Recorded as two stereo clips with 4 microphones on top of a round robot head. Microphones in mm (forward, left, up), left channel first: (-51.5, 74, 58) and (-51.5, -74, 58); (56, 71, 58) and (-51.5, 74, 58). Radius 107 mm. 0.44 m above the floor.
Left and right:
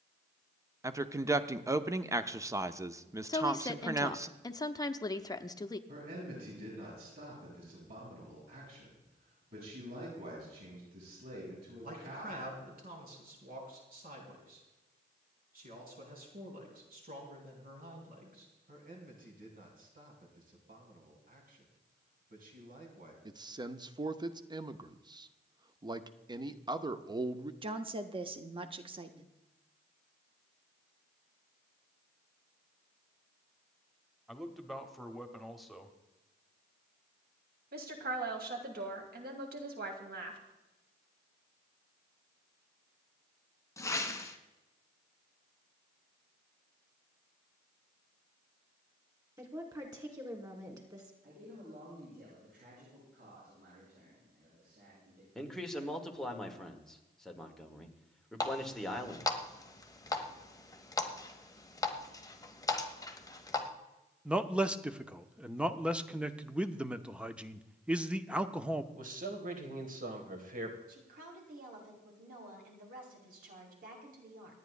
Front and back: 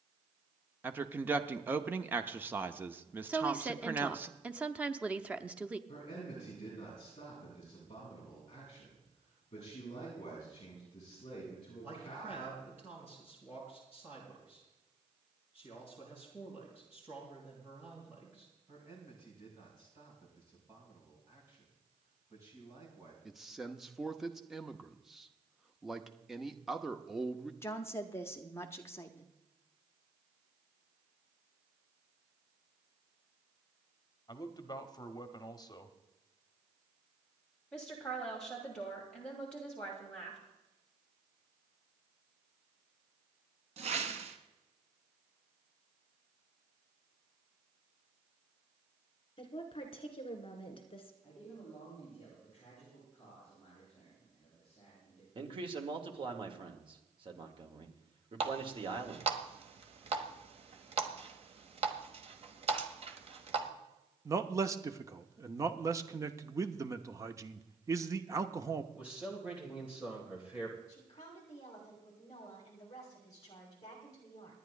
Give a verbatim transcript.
After conducting opening exercises, Miss So we Thompson sit and talk, pronounced and sometimes Liddy threatens to leave. Her enmity did not stop at this abominable action, but she likewise changed the slave into a Like a cow. crab, Thomas walks sideways. She also has forelegs stronger than her hind legs. Her enmity did not stop at this abominable action, but she likewise. It sends forth its immigrants like any other old. John said this in much excitement. I looked about for a weapon also. Mister Carlyle shut the door and then looked at his wife and laughed. At what particular moment this I gave him a long detail of the tragical cause of my return and of the sad condition. Increase and multiply, my friends, said Montgomery. Replenish the island. Not less difficult and not less connected with the mental hygiene is the alcohol. Was celebrating in song her fair. She crowded the elephant with Noah and the rest of his charge back into the ark.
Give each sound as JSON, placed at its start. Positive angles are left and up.
{"t": 0.8, "sound": "a woman speaking", "azimuth_deg": -135, "distance_m": 0.8}
{"t": 3.3, "sound": "a woman speaking", "azimuth_deg": 115, "distance_m": 0.9}
{"t": 5.9, "sound": "a man speaking", "azimuth_deg": -55, "distance_m": 7.5}
{"t": 11.8, "sound": "a man speaking", "azimuth_deg": -110, "distance_m": 4.5}
{"t": 18.7, "sound": "a man speaking", "azimuth_deg": -115, "distance_m": 4.0}
{"t": 23.2, "sound": "a man speaking", "azimuth_deg": -100, "distance_m": 0.8}
{"t": 27.6, "sound": "a woman speaking", "azimuth_deg": -55, "distance_m": 1.0}
{"t": 34.3, "sound": "a man speaking", "azimuth_deg": 0, "distance_m": 1.2}
{"t": 37.7, "sound": "a woman speaking", "azimuth_deg": -85, "distance_m": 2.5}
{"t": 43.8, "sound": "a whoosh", "azimuth_deg": 160, "distance_m": 1.4}
{"t": 49.4, "sound": "a woman speaking", "azimuth_deg": -30, "distance_m": 2.0}
{"t": 51.2, "sound": "a man speaking", "azimuth_deg": -85, "distance_m": 8.0}
{"t": 55.4, "sound": "a man speaking", "azimuth_deg": 175, "distance_m": 1.9}
{"t": 58.4, "sound": "a running tap", "azimuth_deg": 155, "distance_m": 1.4}
{"t": 64.2, "sound": "a man speaking", "azimuth_deg": -165, "distance_m": 0.9}
{"t": 69.0, "sound": "a man speaking", "azimuth_deg": -105, "distance_m": 2.5}
{"t": 70.9, "sound": "a woman speaking", "azimuth_deg": -60, "distance_m": 3.0}